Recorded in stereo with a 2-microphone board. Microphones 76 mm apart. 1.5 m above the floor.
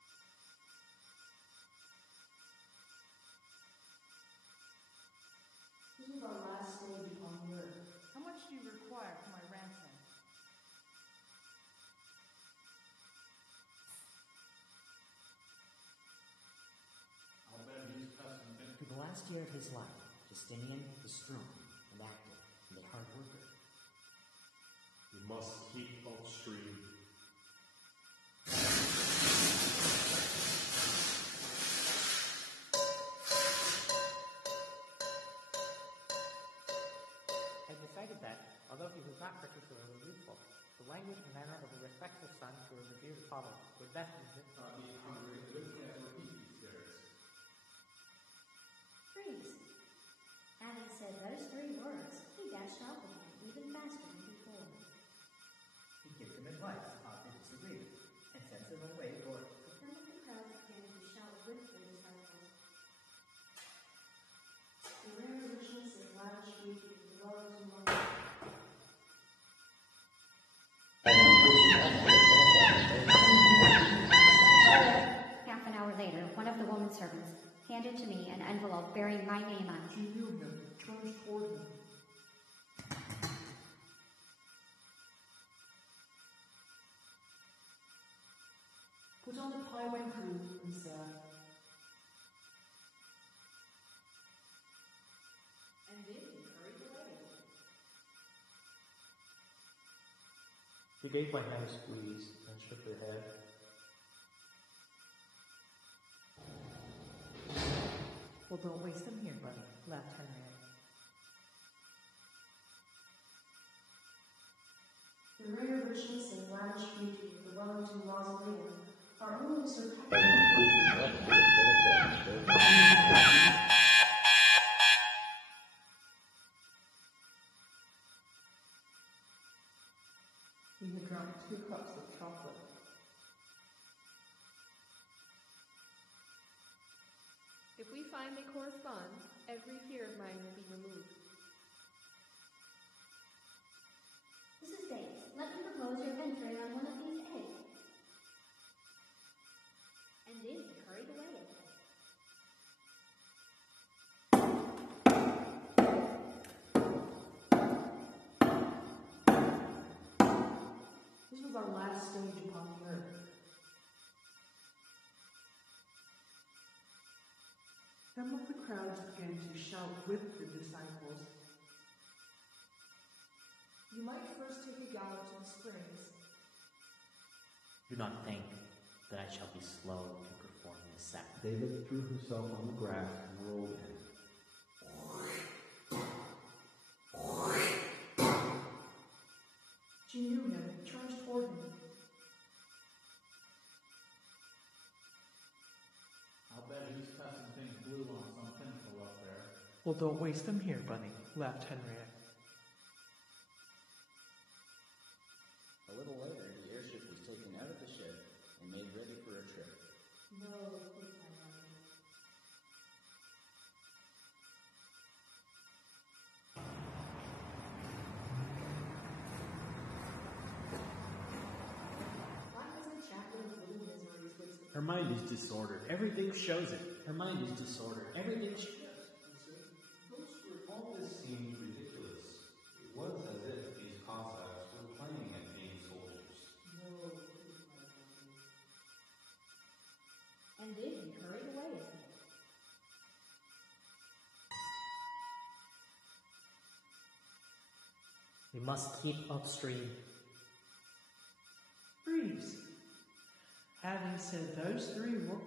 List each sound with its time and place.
6.0 s a woman speaking: 55° right (ahead or behind), 4 m
8.1 s a woman speaking: 20° right (ahead or behind), 1.0 m
13.9 s a dropped coin: 50° right (ahead or behind), 2 m
17.5 s a man speaking: 20° right (ahead or behind), 2.5 m
18.8 s a man speaking: 80° left, 0.9 m
25.1 s a man speaking: 55° right (ahead or behind), 1.0 m
28.5 s crumpling: 35° right (ahead or behind), 5 m
32.7 s dishes clattering: 60° left (ahead or behind), 2 m
37.7 s a man speaking: 25° left (ahead or behind), 0.9 m
44.5 s a man speaking: 80° right, 2.5 m
49.1 s a woman speaking: 35° left (ahead or behind), 1.6 m
56.0 s a man speaking: 35° left (ahead or behind), 1.7 m
59.8 s a woman speaking: 35° right (ahead or behind), 2.5 m
63.6 s breathing: 35° left (ahead or behind), 3 m
65.0 s a woman speaking: 35° right (ahead or behind), 3.5 m
67.9 s a door slam: 35° right (ahead or behind), 2 m
71.1 s a scream: 5° right (ahead or behind), 0.9 m
75.5 s a woman speaking: 20° left (ahead or behind), 1.1 m
79.9 s a woman speaking: 30° right (ahead or behind), 2 m
82.8 s a zipper: 40° right (ahead or behind), 0.9 m
89.2 s a woman speaking: 20° right (ahead or behind), 1.5 m
95.9 s a woman speaking: 5° right (ahead or behind), 3.5 m
101.0 s a man speaking: 75° left (ahead or behind), 0.9 m
106.4 s a door slam: 25° right (ahead or behind), 4.5 m
108.5 s a woman speaking: 40° right (ahead or behind), 1.0 m
115.4 s a woman speaking: 75° right (ahead or behind), 3 m
120.1 s a scream: 30° right (ahead or behind), 0.6 m
122.6 s an alarm clock: 5° left (ahead or behind), 0.7 m
130.8 s a woman speaking: 60° right (ahead or behind), 1.9 m
137.8 s a woman speaking: 5° right (ahead or behind), 0.8 m
144.6 s a woman speaking: 35° left (ahead or behind), 2.5 m
150.3 s a woman speaking: 10° left (ahead or behind), 2.5 m
154.3 s hammering: 10° right (ahead or behind), 1.0 m
161.3 s a woman speaking: 20° right (ahead or behind), 2 m
168.2 s a woman speaking: 15° right (ahead or behind), 2.0 m
173.9 s a woman speaking: 80° right, 1.8 m
177.9 s a man speaking: 5° right (ahead or behind), 1.1 m
181.4 s a man speaking: 10° left (ahead or behind), 0.9 m
184.8 s throat clearing: 75° right (ahead or behind), 3 m
187.1 s throat clearing: 35° right (ahead or behind), 4.5 m
190.1 s a woman speaking: 5° right (ahead or behind), 3 m
196.5 s a man speaking: 50° right (ahead or behind), 1.3 m
199.8 s a woman speaking: 15° right (ahead or behind), 0.8 m
205.9 s a man speaking: 80° right, 1.0 m
210.3 s a woman speaking: 45° right (ahead or behind), 2 m
216.6 s footsteps: 10° left (ahead or behind), 2.5 m; by 222.4 s 30° left (ahead or behind), 2 m
222.5 s a woman speaking: 50° left (ahead or behind), 2.5 m
224.7 s a man speaking: 35° left (ahead or behind), 0.6 m
227.1 s a man speaking: 80° right, 0.8 m
228.8 s a man speaking: 85° right, 3 m
230.7 s a man speaking: 40° left (ahead or behind), 3.5 m
236.6 s a woman speaking: 35° right (ahead or behind), 2.5 m
240.6 s a woman speaking: 70° left (ahead or behind), 1.1 m
244.5 s a piano: 35° right (ahead or behind), 2.5 m
248.5 s a man speaking: 35° left (ahead or behind), 0.6 m
252.1 s a woman speaking: 5° right (ahead or behind), 1.7 m